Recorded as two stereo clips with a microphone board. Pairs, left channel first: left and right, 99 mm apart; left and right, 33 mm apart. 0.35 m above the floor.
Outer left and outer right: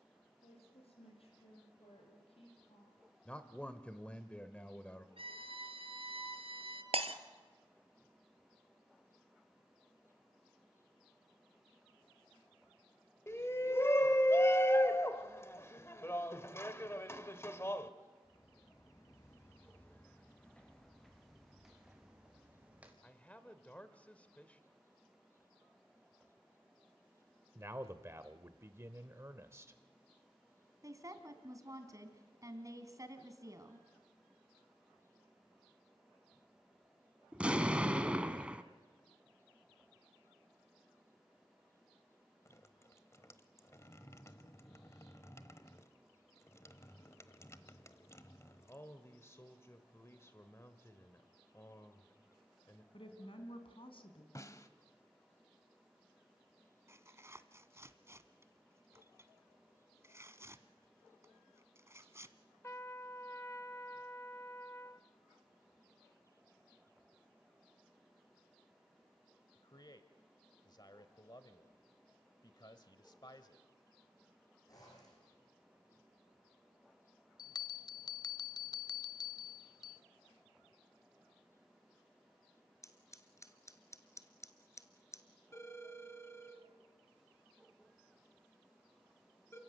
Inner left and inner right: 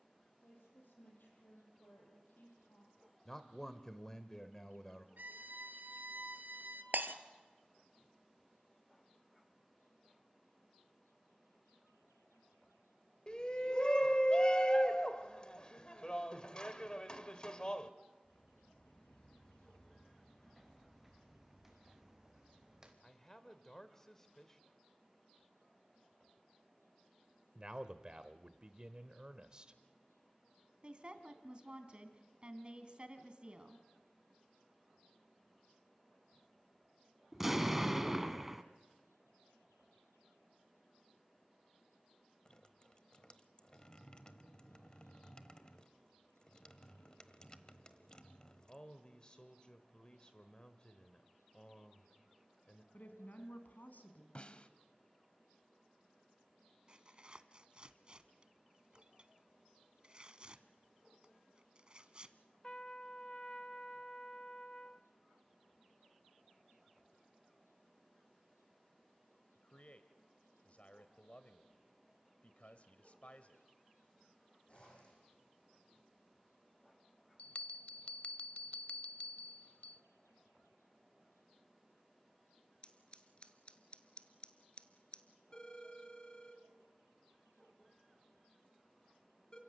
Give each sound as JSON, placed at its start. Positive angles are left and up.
{"t": 0.4, "sound": "a woman speaking", "side_deg": 75, "distance_m": 9.0}
{"t": 3.2, "sound": "a man speaking", "side_deg": 15, "distance_m": 1.1}
{"t": 5.2, "sound": "a violin", "side_deg": -70, "distance_m": 1.6}
{"t": 6.9, "sound": "breaking glass", "side_deg": -85, "distance_m": 1.4}
{"t": 13.3, "sound": "a shout", "side_deg": 25, "distance_m": 1.4}
{"t": 18.2, "sound": "footsteps", "side_deg": 45, "distance_m": 2.5}
{"t": 23.0, "sound": "a man speaking", "side_deg": 15, "distance_m": 1.4}
{"t": 27.6, "sound": "a man speaking", "side_deg": -30, "distance_m": 1.0}
{"t": 30.8, "sound": "a woman speaking", "side_deg": -35, "distance_m": 2.5}
{"t": 37.3, "sound": "an explosion", "side_deg": -10, "distance_m": 1.2}
{"t": 42.5, "sound": "dripping", "side_deg": 30, "distance_m": 1.1}
{"t": 48.7, "sound": "a man speaking", "side_deg": 30, "distance_m": 1.3}
{"t": 52.9, "sound": "a woman speaking", "side_deg": 65, "distance_m": 3.0}
{"t": 54.4, "sound": "a snare drum", "side_deg": 35, "distance_m": 1.1}
{"t": 56.9, "sound": "tearing paper", "side_deg": -30, "distance_m": 0.9}
{"t": 62.6, "sound": "a trumpet", "side_deg": 25, "distance_m": 0.7}
{"t": 69.5, "sound": "a man speaking", "side_deg": 45, "distance_m": 1.2}
{"t": 74.7, "sound": "a zipper", "side_deg": 40, "distance_m": 9.5}
{"t": 77.4, "sound": "a bell", "side_deg": 45, "distance_m": 0.7}
{"t": 82.8, "sound": "scissors", "side_deg": 30, "distance_m": 1.3}
{"t": 85.5, "sound": "a phone ringing", "side_deg": 25, "distance_m": 2.5}